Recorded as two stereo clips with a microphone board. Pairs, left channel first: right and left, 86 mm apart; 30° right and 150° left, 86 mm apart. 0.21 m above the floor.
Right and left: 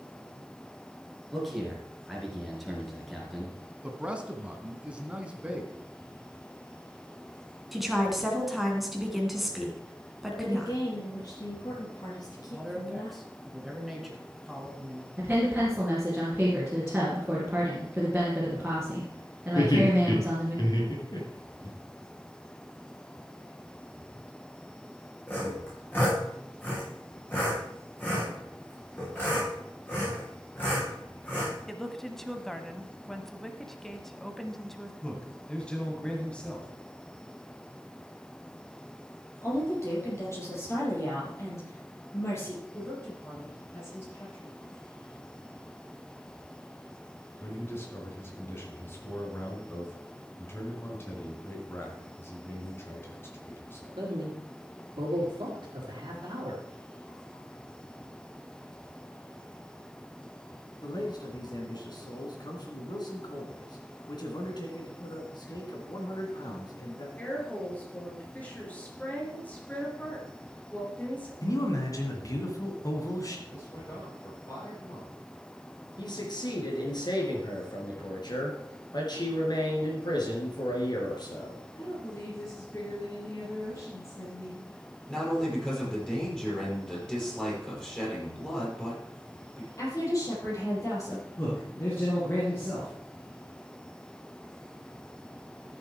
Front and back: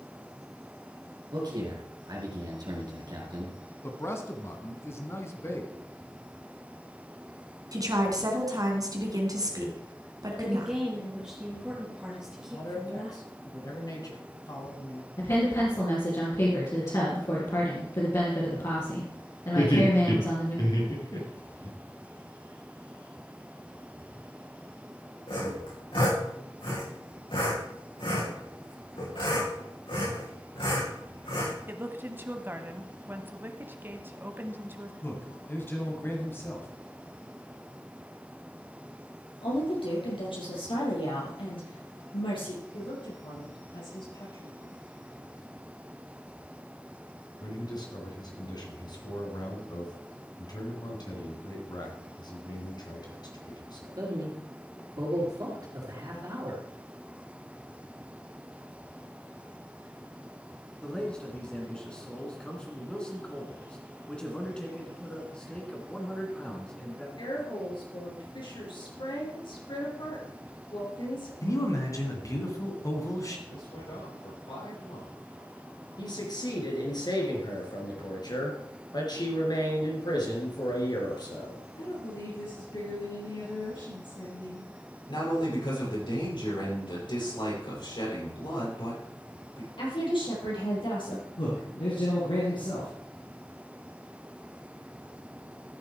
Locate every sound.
1.3 s a man speaking: straight behind, 3.5 m
3.8 s a man speaking: 20° left, 1.7 m
7.7 s a woman speaking: straight behind, 2.5 m
10.4 s a woman speaking: 130° right, 3.5 m
12.5 s a man speaking: straight ahead, 2.5 m
15.2 s a woman speaking: 15° left, 2.5 m
19.6 s laughter: 60° right, 3.5 m
25.3 s sawing: 25° right, 5.5 m
31.7 s a woman speaking: 175° right, 1.1 m
35.0 s a man speaking: 25° right, 1.7 m
39.4 s a woman speaking: 35° right, 4.5 m
42.7 s a woman speaking: 30° right, 7.5 m
47.4 s a man speaking: 35° right, 2.5 m
54.0 s a man speaking: 110° left, 4 m
60.8 s a man speaking: 110° right, 2.5 m
67.2 s a woman speaking: 20° right, 4 m
71.4 s a man speaking: 60° right, 2.5 m
73.5 s a man speaking: 40° right, 6.5 m
76.0 s a man speaking: 60° right, 3 m
81.8 s a woman speaking: 40° right, 5 m
85.1 s a man speaking: 10° right, 6 m
89.8 s a woman speaking: 40° right, 5.5 m
91.4 s a man speaking: 30° right, 3 m